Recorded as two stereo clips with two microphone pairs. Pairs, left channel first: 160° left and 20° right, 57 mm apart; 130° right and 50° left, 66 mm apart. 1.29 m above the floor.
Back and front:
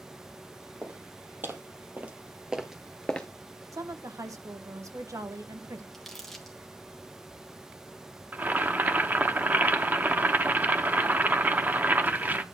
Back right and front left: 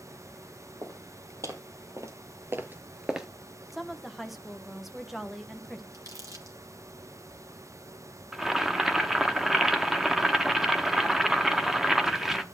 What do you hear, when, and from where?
0.8 s footsteps: 20° left, 3 m; by 3.3 s 125° left, 1.3 m
3.7 s a woman speaking: 35° right, 1.1 m
5.9 s crumpling: 75° left, 1.7 m
8.3 s boiling: 30° right, 0.8 m